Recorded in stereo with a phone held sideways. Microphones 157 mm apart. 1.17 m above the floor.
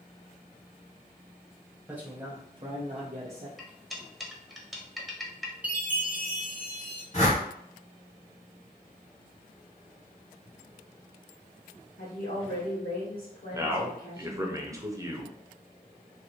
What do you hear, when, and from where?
1.9 s a man speaking: 5° right (ahead or behind), 1.2 m; by 3.5 s 45° right (ahead or behind), 1.1 m
3.6 s cutlery clinking: centre (ahead or behind), 0.6 m
5.6 s a chime: 10° right (ahead or behind), 1.2 m
7.1 s a whoosh: 40° left (ahead or behind), 1.5 m
12.0 s a woman speaking: 55° left (ahead or behind), 0.8 m
13.5 s a man speaking: 20° right (ahead or behind), 0.6 m